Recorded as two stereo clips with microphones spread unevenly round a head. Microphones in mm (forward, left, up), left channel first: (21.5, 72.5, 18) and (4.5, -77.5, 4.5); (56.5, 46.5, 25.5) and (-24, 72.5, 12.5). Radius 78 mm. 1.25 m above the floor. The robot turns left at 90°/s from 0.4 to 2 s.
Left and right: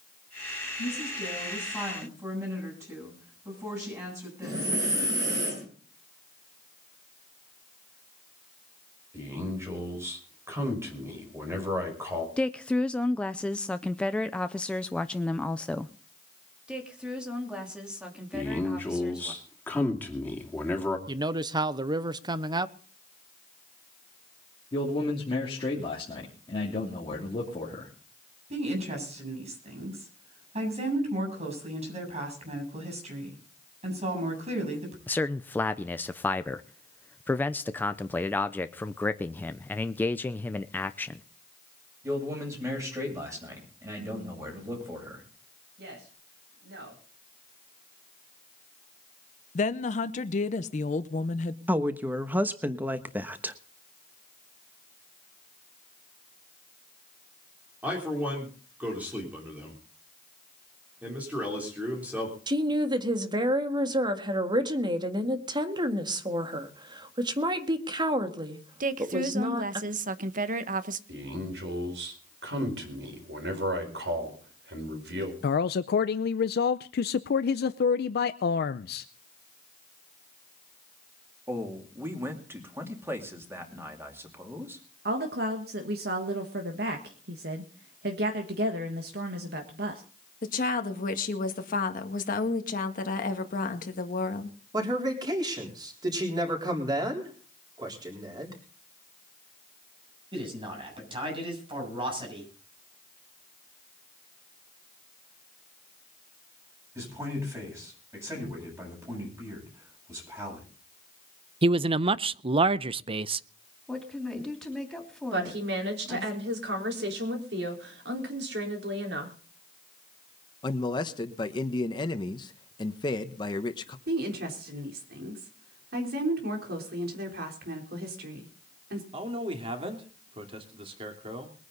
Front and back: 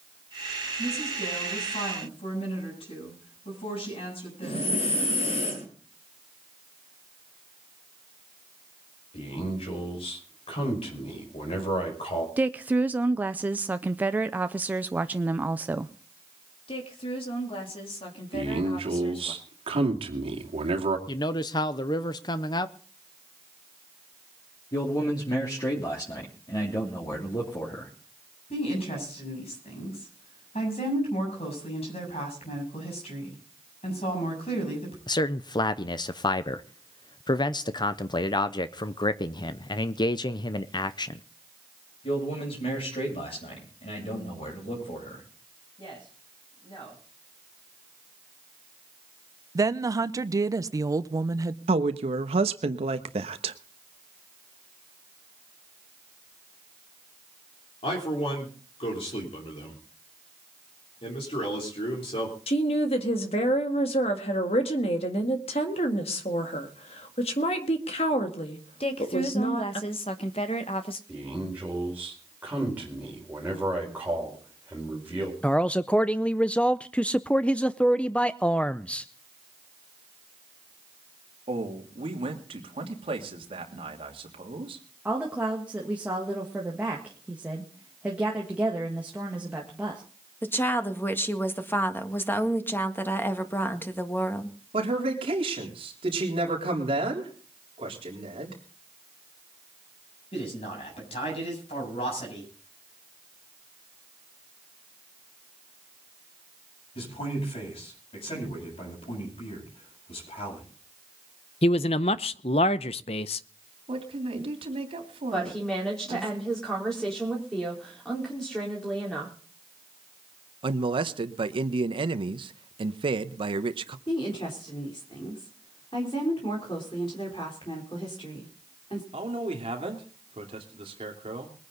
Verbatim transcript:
Missus Dale was silent for a minute or two before she answered this. The angels come to me whenever I call. Dick, through his own glasses, saw Confederate officers watching them also. Dick, through his own glasses, saw Confederate the angels officers come to me whenever. You notice how the river's coming up? The old woman's mare strayed last night, and I don't know where to look for her. Being interested in these things, I examined more closely into their past medical history, and saw more clearly the... A certain flabbiness of fiber prevents the contemplated object from gripping him and engaging him in action. The old woman's mare strayed last night, and I don't know where to look for her. Yes. No. Then the hunter did as the old woman had... How would your husband like that? I, for one, go to sleep under them. And Mister Ellis drew himself. She knew that his very reserve had originated in a tenderness for her, which might be cowardly. Dick, through his own glasses, saw Confederate officers. The angels come to me whenever I call and reveal. Charles accordingly resolved to support his authority by arms. Oh, we went to twenty places that night, I suppose. All the clouds that we saw a little further back, he said, have gathered together and the storm is about to bust. The child of which he was the father was the only child that I ever brought into the world. But her vacations, did she never come then? Questioned Ned. It is not appetite, it is ferocity. His pointed face, accentuated by the pointed beard, was pallid. He was in a much larger space. What can I do to make up for it? But he managed to end his conversation with Theo unconstrainedly enough. Unmolested by Indian enemies and fed by a rich... Being interested in these things, I examined more closely into their past medical history. And oh, no, we haven't, protested the Scarecrow.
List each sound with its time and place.
0.8 s a woman speaking: 85° left, 8 m; by 5.4 s 25° right, 8 m
4.4 s breathing: 30° right, 8 m
9.1 s a man speaking: 25° right, 5.5 m
12.4 s a woman speaking: 170° left, 0.6 m
16.7 s a woman speaking: 10° right, 3 m
18.3 s a man speaking: 165° left, 2.5 m
21.1 s a man speaking: 50° right, 0.7 m
24.7 s a man speaking: 25° left, 3 m
28.5 s a woman speaking: 50° right, 7.5 m
35.1 s a man speaking: 5° left, 0.6 m
42.0 s a man speaking: 25° right, 8 m
45.8 s a man speaking: 75° right, 8 m
49.5 s a woman speaking: 125° left, 0.8 m
51.7 s a woman speaking: 175° right, 1.1 m
57.8 s a man speaking: 15° right, 3.5 m
62.5 s a woman speaking: 35° right, 1.7 m
68.8 s a woman speaking: 60° right, 1.1 m
71.1 s a man speaking: 120° right, 4.5 m
75.4 s a man speaking: 60° left, 0.5 m
81.5 s a man speaking: 175° right, 2.5 m
85.0 s a woman speaking: 120° right, 1.6 m
90.4 s a woman speaking: 50° left, 1.8 m
94.7 s a man speaking: 165° right, 4 m
100.3 s a man speaking: 40° right, 7.5 m
107.0 s a man speaking: 25° right, 8 m
111.6 s a man speaking: 40° right, 0.5 m
113.9 s a woman speaking: 170° left, 3.5 m
115.3 s a woman speaking: 105° right, 4 m
120.6 s a man speaking: 150° left, 1.1 m
124.1 s a woman speaking: 75° right, 3.5 m
129.1 s a man speaking: 155° right, 2.5 m